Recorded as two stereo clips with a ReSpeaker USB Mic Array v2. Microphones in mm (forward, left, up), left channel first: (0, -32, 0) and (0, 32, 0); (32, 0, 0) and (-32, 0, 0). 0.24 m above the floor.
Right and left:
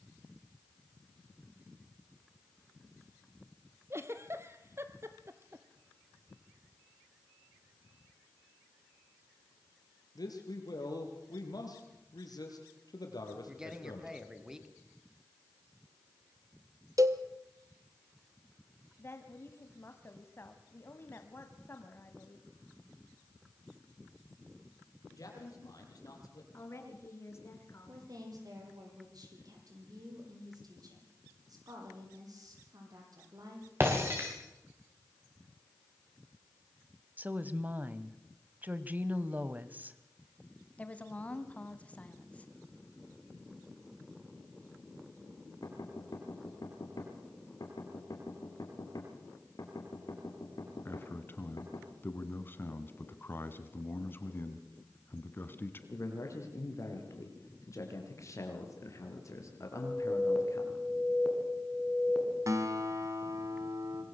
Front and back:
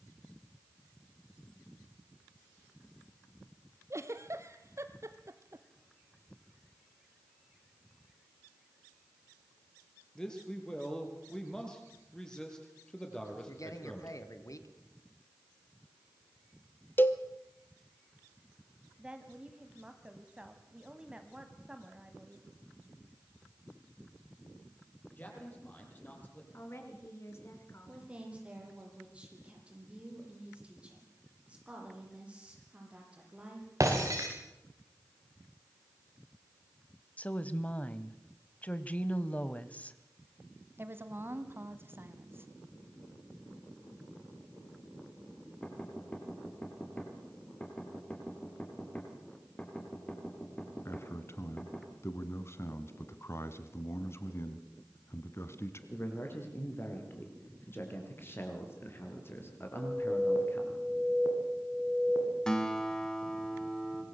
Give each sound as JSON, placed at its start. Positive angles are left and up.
{"t": 3.9, "sound": "a giggle", "azimuth_deg": 140, "distance_m": 1.5}
{"t": 10.2, "sound": "a man speaking", "azimuth_deg": -75, "distance_m": 5.0}
{"t": 13.5, "sound": "a man speaking", "azimuth_deg": 15, "distance_m": 2.0}
{"t": 17.0, "sound": "a cowbell", "azimuth_deg": 60, "distance_m": 1.4}
{"t": 19.0, "sound": "a woman speaking", "azimuth_deg": -110, "distance_m": 1.7}
{"t": 25.1, "sound": "a man speaking", "azimuth_deg": -60, "distance_m": 7.5}
{"t": 26.5, "sound": "a woman speaking", "azimuth_deg": -45, "distance_m": 4.5}
{"t": 27.9, "sound": "a woman speaking", "azimuth_deg": 110, "distance_m": 8.0}
{"t": 33.8, "sound": "breaking glass", "azimuth_deg": 145, "distance_m": 6.5}
{"t": 37.2, "sound": "a woman speaking", "azimuth_deg": 55, "distance_m": 1.3}
{"t": 40.8, "sound": "a woman speaking", "azimuth_deg": -150, "distance_m": 2.0}
{"t": 45.6, "sound": "knocking", "azimuth_deg": -65, "distance_m": 5.5}
{"t": 50.9, "sound": "a man speaking", "azimuth_deg": -35, "distance_m": 1.7}
{"t": 55.9, "sound": "a man speaking", "azimuth_deg": -50, "distance_m": 5.5}
{"t": 59.7, "sound": "an alarm", "azimuth_deg": 175, "distance_m": 4.5}
{"t": 62.5, "sound": "a guitar", "azimuth_deg": 80, "distance_m": 2.5}